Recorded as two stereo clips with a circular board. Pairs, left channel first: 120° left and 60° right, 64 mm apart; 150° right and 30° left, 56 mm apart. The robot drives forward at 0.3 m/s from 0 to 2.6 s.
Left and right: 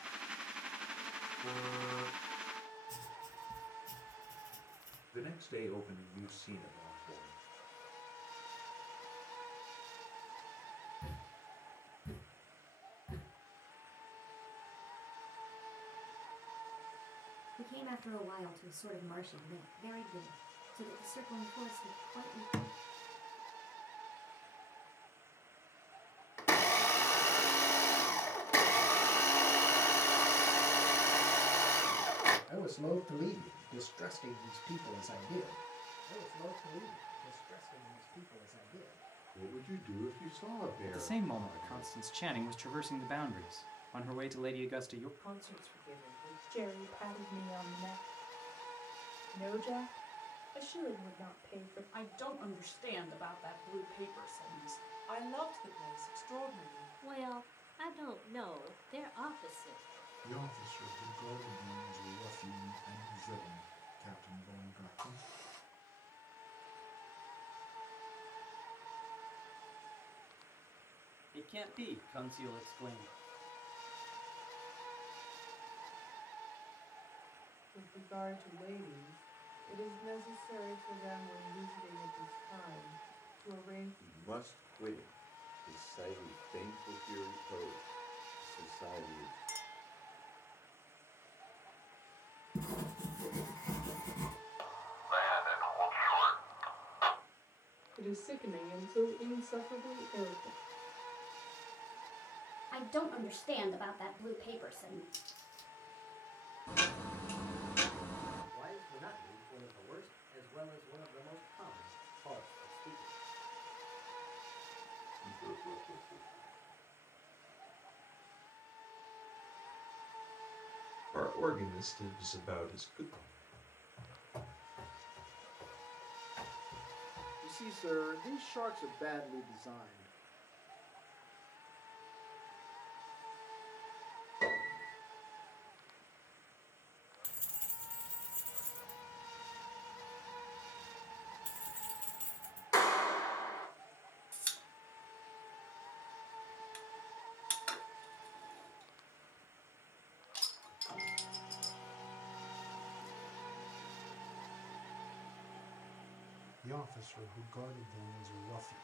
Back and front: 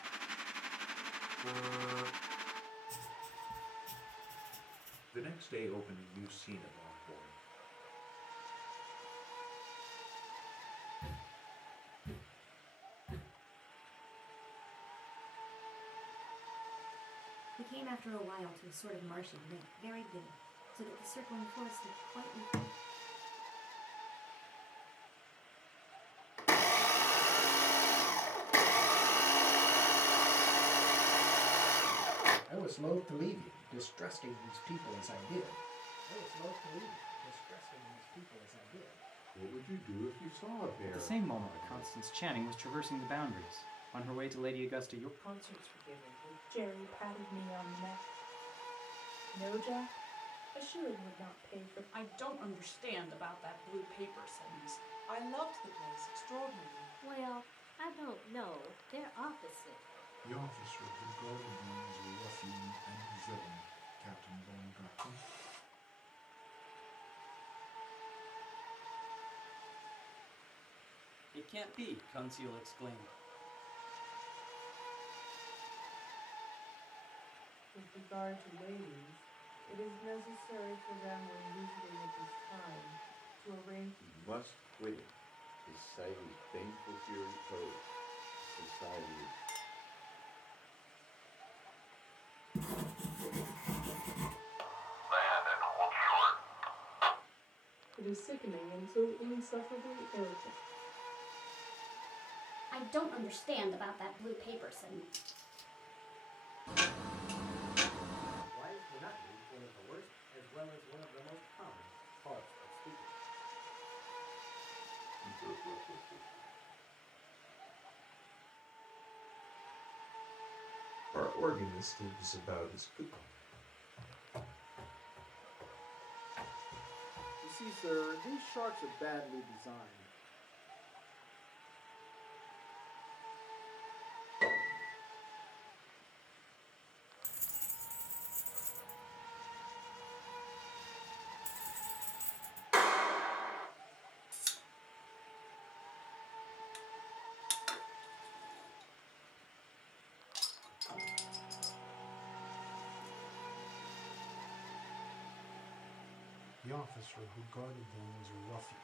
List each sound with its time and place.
1.4 s typing on a keyboard: 80° left, 1.2 m; by 2.1 s 90° left, 1.2 m
2.9 s writing: 115° left, 3.5 m
5.1 s a man speaking: 110° left, 3 m
11.0 s a thud: 135° left, 2.5 m
17.6 s a woman speaking: 115° left, 3.5 m
22.5 s a thud: straight behind, 0.7 m
26.4 s a blender: 170° left, 0.6 m
32.5 s a man speaking: 105° left, 3 m
36.1 s a man speaking: 100° left, 1.9 m
39.4 s a man speaking: 170° right, 1.0 m
40.9 s a man speaking: 15° left, 0.6 m
45.2 s a woman speaking: 140° left, 2.5 m
46.5 s a woman speaking: 165° left, 1.6 m
51.9 s a woman speaking: 125° left, 1.7 m
55.1 s a woman speaking: 145° left, 1.2 m
57.0 s a woman speaking: 135° right, 0.8 m
60.2 s a man speaking: 110° left, 3 m
65.0 s a crack: 120° left, 3 m
71.3 s a man speaking: 70° right, 0.8 m
77.7 s a woman speaking: 165° left, 1.9 m
84.0 s a man speaking: 160° left, 1.1 m
89.5 s a clink: 80° right, 0.7 m
92.5 s writing: 120° left, 2 m
94.6 s a man speaking: 125° left, 1.7 m
98.0 s a woman speaking: 155° right, 1.6 m
102.7 s a woman speaking: 115° left, 1.0 m
105.1 s a crack: 135° left, 2 m
106.7 s ticking: 100° left, 1.4 m
108.5 s a man speaking: 120° right, 1.2 m
115.2 s laughter: 120° left, 3 m
121.1 s a man speaking: 165° right, 1.5 m
123.1 s running footsteps: 145° left, 1.5 m; by 127.3 s 125° left, 4 m
127.4 s a man speaking: 140° right, 0.8 m
134.4 s a piano: 110° left, 1.5 m
137.2 s keys jangling: 170° right, 1.2 m
142.7 s a clap: 105° left, 1.4 m
144.3 s a pop: 105° left, 1.1 m
150.8 s a microwave: 160° right, 1.0 m
156.6 s a man speaking: 80° right, 0.9 m